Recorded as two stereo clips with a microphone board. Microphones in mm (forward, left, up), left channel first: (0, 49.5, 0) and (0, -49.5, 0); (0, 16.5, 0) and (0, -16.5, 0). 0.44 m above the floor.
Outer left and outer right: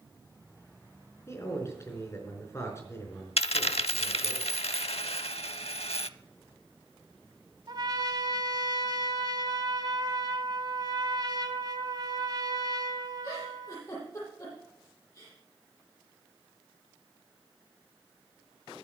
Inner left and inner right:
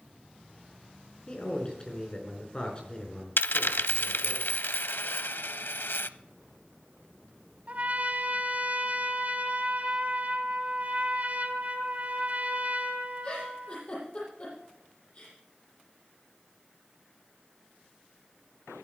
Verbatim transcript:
He owned to me that when the fox hit him on the foot,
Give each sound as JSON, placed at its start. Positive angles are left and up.
{"t": 1.3, "sound": "a man speaking", "side_deg": 25, "distance_m": 4.5}
{"t": 3.4, "sound": "a dropped coin", "side_deg": 80, "distance_m": 0.5}
{"t": 7.7, "sound": "a trumpet", "side_deg": -45, "distance_m": 1.7}
{"t": 13.2, "sound": "a giggle", "side_deg": 35, "distance_m": 9.0}